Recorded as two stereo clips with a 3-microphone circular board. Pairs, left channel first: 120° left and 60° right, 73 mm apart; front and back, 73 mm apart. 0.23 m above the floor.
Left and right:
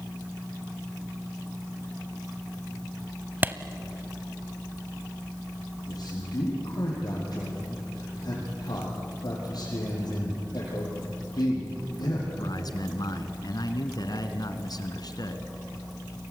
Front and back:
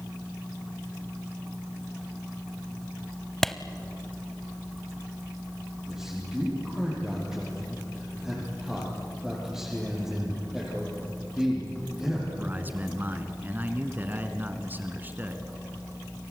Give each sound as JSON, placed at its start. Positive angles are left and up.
{"t": 3.4, "sound": "a clap", "azimuth_deg": -80, "distance_m": 0.8}
{"t": 5.9, "sound": "a man speaking", "azimuth_deg": 95, "distance_m": 7.0}
{"t": 12.4, "sound": "a man speaking", "azimuth_deg": 120, "distance_m": 1.9}